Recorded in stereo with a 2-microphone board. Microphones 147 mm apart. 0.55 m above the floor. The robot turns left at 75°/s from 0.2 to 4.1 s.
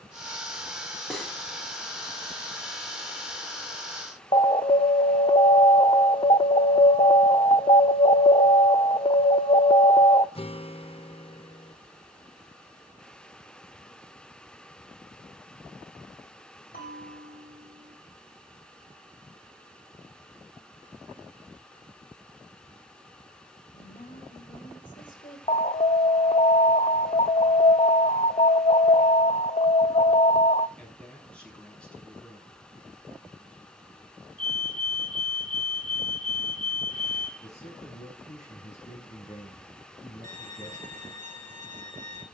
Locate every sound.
1.1 s cutlery clinking: 5° right (ahead or behind), 2.5 m; by 1.3 s 15° left (ahead or behind), 2.5 m
4.3 s an alarm: 35° left (ahead or behind), 0.7 m
10.3 s a guitar: 40° left (ahead or behind), 0.9 m
16.7 s a bell: 75° left (ahead or behind), 5 m
23.7 s a woman speaking: 65° left (ahead or behind), 3 m
25.5 s an alarm: 45° left (ahead or behind), 0.7 m
30.8 s a man speaking: 5° left (ahead or behind), 6.5 m
34.4 s a fire alarm: 65° left (ahead or behind), 4.5 m
37.4 s a man speaking: 55° left (ahead or behind), 6 m
40.2 s a violin: 55° right (ahead or behind), 2.5 m